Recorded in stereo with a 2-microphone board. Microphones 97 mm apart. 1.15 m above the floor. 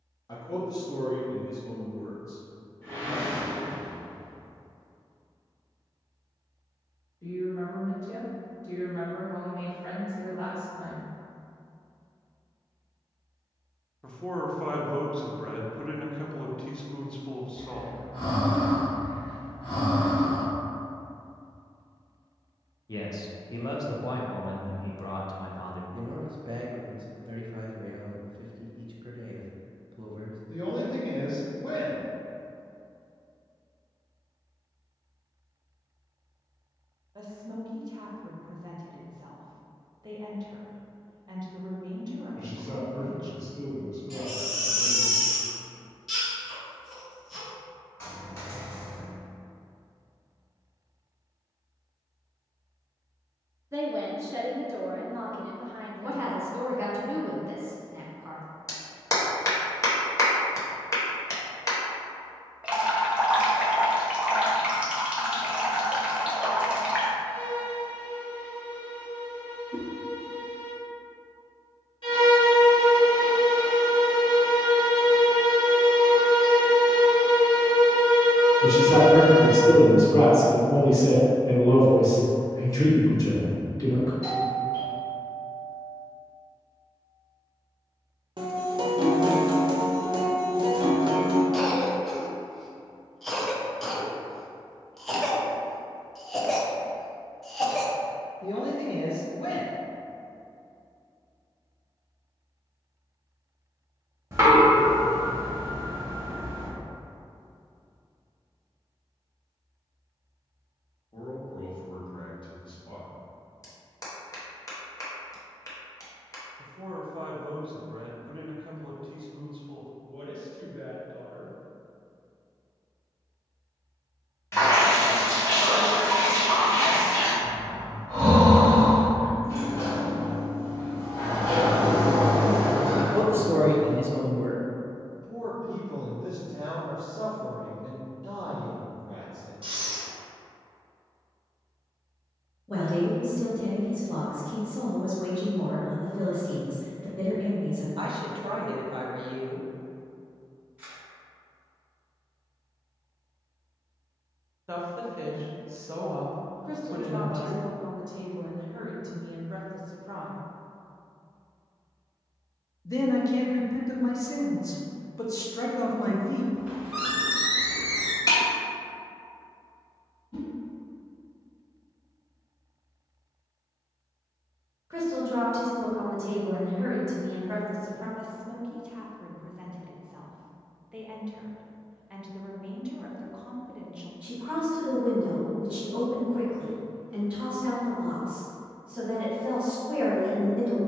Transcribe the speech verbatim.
I quote the story in his own words. Do you remember, Mintya? Do you remember how we made friends here last time? For four or five loaves of bread, put in a couple of teaspoonsful of salt. Yes, he loves the white woman whom he brought to my father. The enormous bag brings thirty-five real and fifty each per day of plovers. The only thing is, when? A smoky taproom presented itself. They entered, and the remainder of She the sat perfectly still in this quiet and They went, shutting the door and locking it behind them. What has the story got to do with this? Snapped Carl. But she sat perfectly still in this grass and only said in a low voice, "I entreat you, Pooja, do not go." The only thing is, when? Poor old Rolf were dragged to the spot. For four or five loaves of bread, put in a couple of teaspoonsful. What is too bad, daughter? I quote the story in his own word. The poor people in this town are suffering and dying, Ratsey. While David was still tending his flocks, King Saul was waging war on the Philistines, the bitter enemies of... I should try it if I were you. Stuff the fish, sew up, Kristen put dropped in his book on the table and hurried to me in breathless surprise. Then I can't repent of my sins, but strike off my feet. Crystal dropped his book on the table and hurried to me in breathless surprise. A smoky taproom presented itself. They entered, and the remainder of their confidential... She crossed to the window, which she opened quickly, and tossed out the box, so that it fell squarely in the middle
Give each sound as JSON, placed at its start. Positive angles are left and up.
{"t": 0.3, "sound": "a man speaking", "side_deg": 45, "distance_m": 0.8}
{"t": 2.8, "sound": "a whoosh", "side_deg": 20, "distance_m": 1.8}
{"t": 7.2, "sound": "a woman speaking", "side_deg": 35, "distance_m": 1.0}
{"t": 14.0, "sound": "a man speaking", "side_deg": 10, "distance_m": 0.6}
{"t": 17.6, "sound": "breathing", "side_deg": 65, "distance_m": 1.1}
{"t": 22.9, "sound": "a man speaking", "side_deg": 40, "distance_m": 0.5}
{"t": 25.9, "sound": "a man speaking", "side_deg": -55, "distance_m": 0.6}
{"t": 30.5, "sound": "a woman speaking", "side_deg": 45, "distance_m": 0.9}
{"t": 37.1, "sound": "a woman speaking", "side_deg": -45, "distance_m": 0.7}
{"t": 42.3, "sound": "a man speaking", "side_deg": 35, "distance_m": 1.4}
{"t": 44.1, "sound": "a baby crying", "side_deg": 0, "distance_m": 0.9}
{"t": 48.0, "sound": "a dropped coin", "side_deg": 25, "distance_m": 1.7}
{"t": 53.7, "sound": "a woman speaking", "side_deg": -30, "distance_m": 0.7}
{"t": 56.0, "sound": "a woman speaking", "side_deg": -25, "distance_m": 0.7}
{"t": 58.7, "sound": "a clap", "side_deg": 35, "distance_m": 0.7}
{"t": 62.6, "sound": "dripping", "side_deg": -10, "distance_m": 0.5}
{"t": 67.3, "sound": "a violin", "side_deg": 20, "distance_m": 0.7}
{"t": 69.7, "sound": "a whoosh", "side_deg": -20, "distance_m": 0.6}
{"t": 72.0, "sound": "a violin", "side_deg": 60, "distance_m": 1.4}
{"t": 78.6, "sound": "a man speaking", "side_deg": 35, "distance_m": 1.4}
{"t": 84.2, "sound": "a doorbell", "side_deg": -30, "distance_m": 1.6}
{"t": 88.4, "sound": "a guitar", "side_deg": -55, "distance_m": 0.6}
{"t": 91.5, "sound": "a cough", "side_deg": 0, "distance_m": 0.6}
{"t": 98.4, "sound": "a woman speaking", "side_deg": 85, "distance_m": 0.6}
{"t": 104.3, "sound": "knocking", "side_deg": -30, "distance_m": 0.7}
{"t": 111.1, "sound": "a man speaking", "side_deg": 60, "distance_m": 1.1}
{"t": 113.6, "sound": "a clap", "side_deg": 35, "distance_m": 0.8}
{"t": 116.6, "sound": "a man speaking", "side_deg": -60, "distance_m": 0.5}
{"t": 120.0, "sound": "a woman speaking", "side_deg": 10, "distance_m": 1.6}
{"t": 124.5, "sound": "dripping", "side_deg": 30, "distance_m": 1.0}
{"t": 127.4, "sound": "breathing", "side_deg": 20, "distance_m": 1.7}
{"t": 129.4, "sound": "a sliding door", "side_deg": 25, "distance_m": 0.7}
{"t": 133.0, "sound": "a man speaking", "side_deg": -25, "distance_m": 0.5}
{"t": 135.1, "sound": "a man speaking", "side_deg": 40, "distance_m": 1.0}
{"t": 139.6, "sound": "breathing", "side_deg": -60, "distance_m": 0.6}
{"t": 142.7, "sound": "a woman speaking", "side_deg": 15, "distance_m": 0.8}
{"t": 148.0, "sound": "a woman speaking", "side_deg": -60, "distance_m": 0.6}
{"t": 150.8, "sound": "a camera shutter", "side_deg": -15, "distance_m": 1.3}
{"t": 154.7, "sound": "a woman speaking", "side_deg": -25, "distance_m": 0.6}
{"t": 156.6, "sound": "a woman speaking", "side_deg": -45, "distance_m": 0.6}
{"t": 162.8, "sound": "a man speaking", "side_deg": 35, "distance_m": 0.5}
{"t": 166.6, "sound": "a squeak", "side_deg": -10, "distance_m": 1.2}
{"t": 168.3, "sound": "breaking glass", "side_deg": 40, "distance_m": 0.5}
{"t": 170.3, "sound": "a whoosh", "side_deg": 50, "distance_m": 1.7}
{"t": 174.9, "sound": "a woman speaking", "side_deg": -30, "distance_m": 0.9}
{"t": 178.2, "sound": "a woman speaking", "side_deg": -10, "distance_m": 0.6}
{"t": 184.2, "sound": "a woman speaking", "side_deg": -15, "distance_m": 1.4}